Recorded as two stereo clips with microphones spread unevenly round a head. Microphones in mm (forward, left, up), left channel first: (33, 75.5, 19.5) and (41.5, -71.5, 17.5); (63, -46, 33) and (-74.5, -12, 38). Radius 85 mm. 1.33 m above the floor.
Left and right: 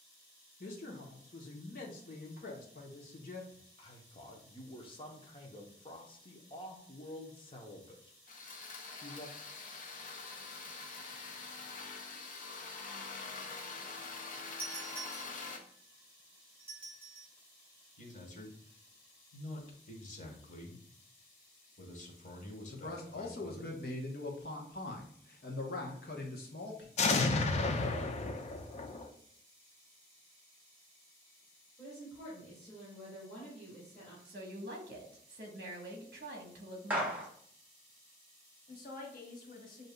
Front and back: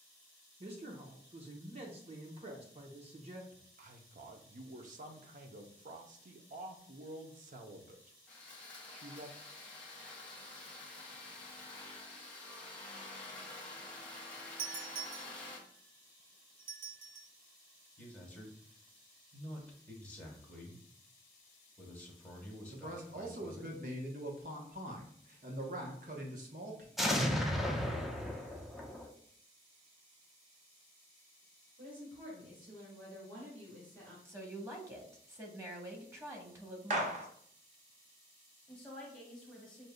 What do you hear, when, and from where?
0.6 s a woman speaking: 120° left, 0.9 m
3.5 s a man speaking: 150° left, 0.7 m
8.3 s sawing: 65° left, 0.6 m
14.6 s a doorbell: 175° left, 1.0 m
18.0 s a man speaking: 65° left, 1.3 m
22.7 s a man speaking: 130° left, 0.9 m
27.0 s an explosion: 75° left, 0.5 m
31.8 s a woman speaking: straight behind, 2.5 m
34.2 s a woman speaking: 125° right, 1.2 m
36.9 s a gunshot: 165° right, 0.9 m
38.7 s a woman speaking: 70° left, 1.3 m